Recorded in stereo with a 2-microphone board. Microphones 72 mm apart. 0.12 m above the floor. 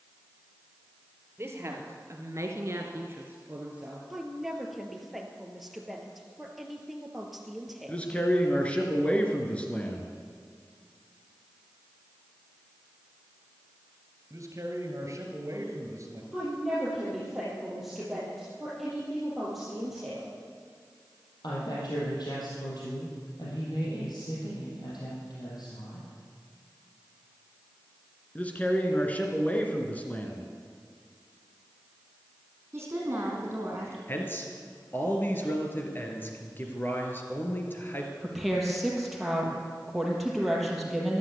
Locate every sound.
1.4 s a woman speaking: 35° right (ahead or behind), 2.5 m; by 4.0 s 15° right (ahead or behind), 2.5 m
4.1 s a woman speaking: centre (ahead or behind), 2 m
7.9 s a man speaking: 15° left (ahead or behind), 2 m
14.3 s a man speaking: 45° right (ahead or behind), 2.5 m
16.3 s a woman speaking: centre (ahead or behind), 3.5 m
21.4 s a woman speaking: 70° left (ahead or behind), 4.5 m
28.4 s a man speaking: 20° left (ahead or behind), 1.8 m
32.7 s a woman speaking: 35° right (ahead or behind), 5 m
34.1 s a man speaking: 30° left (ahead or behind), 2.5 m
38.2 s a woman speaking: centre (ahead or behind), 3.5 m